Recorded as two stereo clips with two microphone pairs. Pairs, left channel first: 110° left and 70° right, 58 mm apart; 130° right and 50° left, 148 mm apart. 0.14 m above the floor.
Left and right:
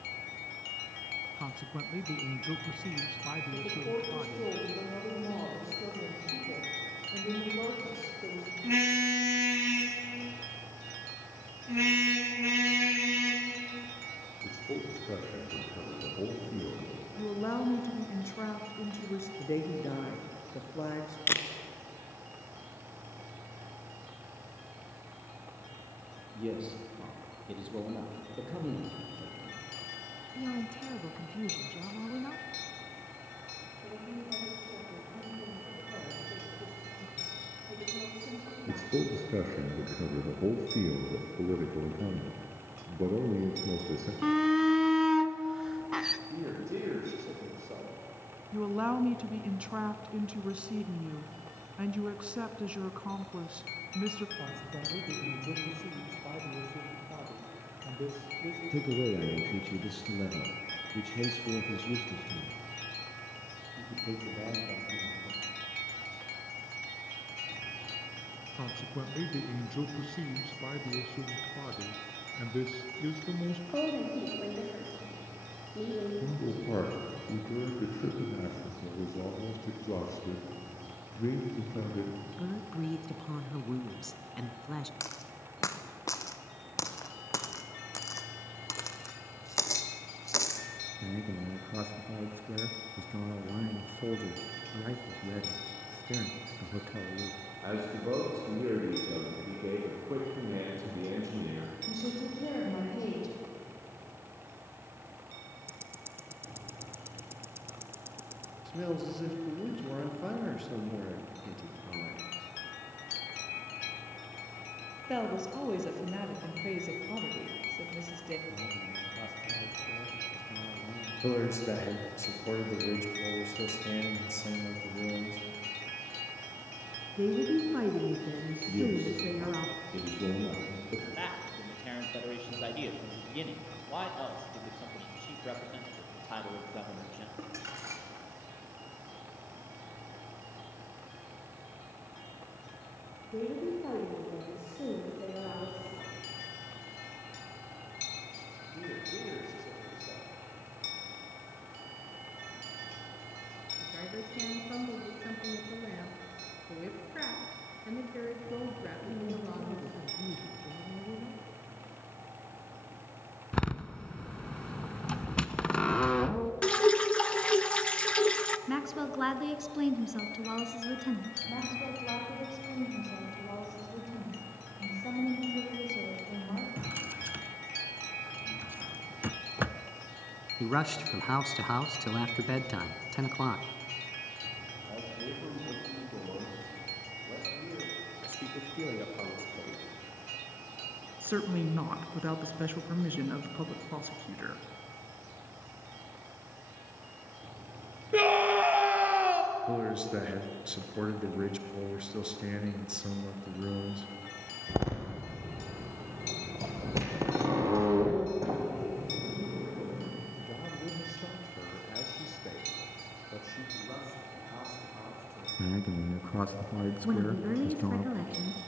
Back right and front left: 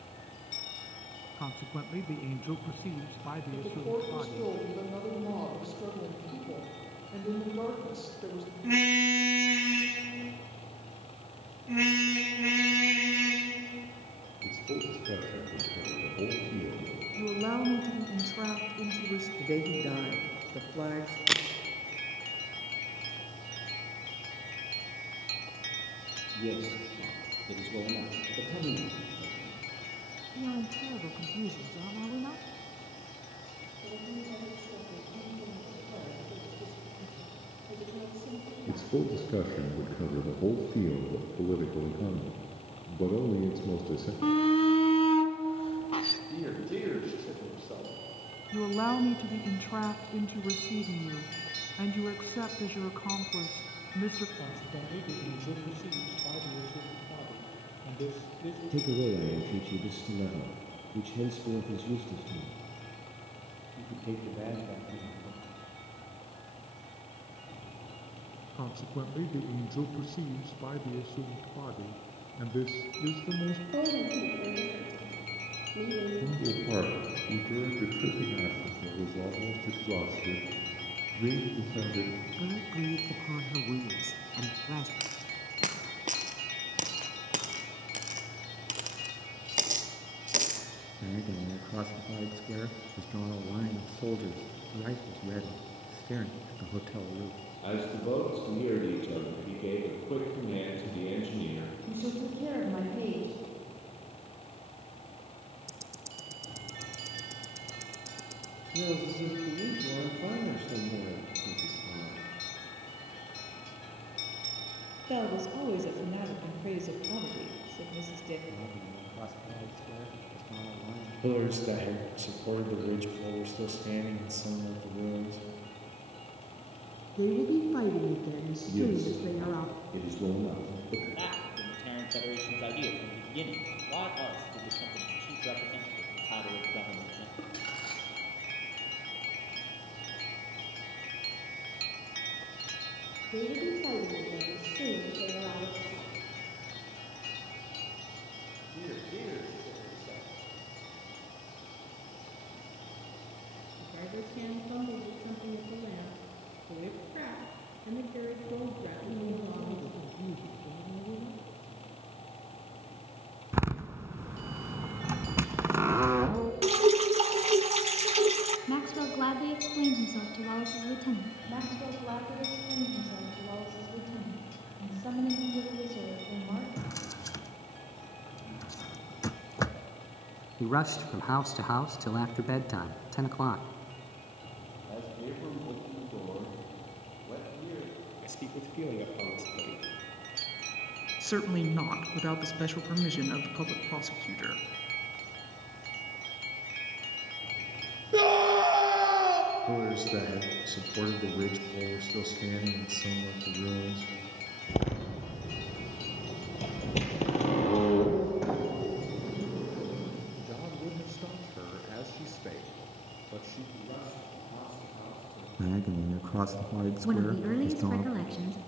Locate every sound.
1.4 s a man speaking: 80° right, 1.1 m
3.5 s a woman speaking: 140° left, 5 m
8.6 s a car horn: 25° right, 6 m
14.4 s a man speaking: 70° left, 5.5 m
17.2 s a woman speaking: 110° left, 2.5 m
19.4 s a woman speaking: 115° left, 3 m
21.3 s a camera shutter: 140° left, 1.6 m
26.4 s a man speaking: straight ahead, 4.5 m
30.4 s a woman speaking: 70° left, 1.1 m
33.8 s a woman speaking: 5° right, 8.5 m
38.7 s a man speaking: 75° right, 2.0 m
44.2 s a shout: 140° right, 1.4 m
46.3 s a man speaking: 35° right, 6.5 m
48.5 s a woman speaking: 75° right, 1.2 m
54.4 s a man speaking: 100° right, 4 m
58.7 s a man speaking: 25° left, 1.8 m
63.8 s a man speaking: 25° right, 4.5 m
68.5 s a man speaking: 175° right, 1.4 m
73.7 s a woman speaking: 40° left, 6.5 m
76.2 s a man speaking: 115° left, 3.5 m
82.3 s a woman speaking: 35° left, 1.1 m
85.0 s a dropped coin: 80° left, 1.8 m
91.0 s a man speaking: 30° right, 1.8 m
97.6 s a man speaking: 90° right, 4.5 m
101.9 s a woman speaking: 125° left, 5 m
105.7 s ticking: 20° right, 0.8 m
108.7 s a man speaking: 20° left, 3.5 m
115.1 s a woman speaking: 10° left, 3.5 m
118.5 s a man speaking: 135° left, 5 m
121.2 s a man speaking: 80° left, 3.5 m
127.2 s a woman speaking: 90° right, 1.5 m
128.7 s a man speaking: 15° right, 3.5 m
131.2 s a man speaking: 175° right, 3 m
137.4 s crumpling: 85° right, 3 m
143.3 s a woman speaking: 155° left, 4.5 m
148.7 s a man speaking: 125° left, 5 m
153.8 s a woman speaking: 30° left, 2.5 m
159.0 s a woman speaking: 170° right, 2 m
163.5 s a door slam: 75° left, 0.8 m
166.6 s dripping: 45° left, 0.8 m
168.7 s a woman speaking: 145° right, 1.7 m
171.5 s a woman speaking: 115° left, 6 m
176.8 s a drawer: 80° right, 0.6 m
180.6 s a man speaking: 165° right, 1.1 m
184.9 s a man speaking: 65° right, 5.5 m
188.2 s a man speaking: 120° right, 2.5 m
191.2 s a woman speaking: 40° right, 1.6 m
198.1 s a scream: 10° right, 2.5 m
199.7 s a man speaking: straight ahead, 1.9 m
204.7 s a door slam: 95° right, 3 m
208.4 s a sliding door: 40° right, 4 m
210.4 s a man speaking: 115° left, 2.5 m
213.7 s a man speaking: 110° right, 7.5 m
215.6 s a man speaking: 90° left, 1.3 m
217.0 s a woman speaking: 35° right, 1.5 m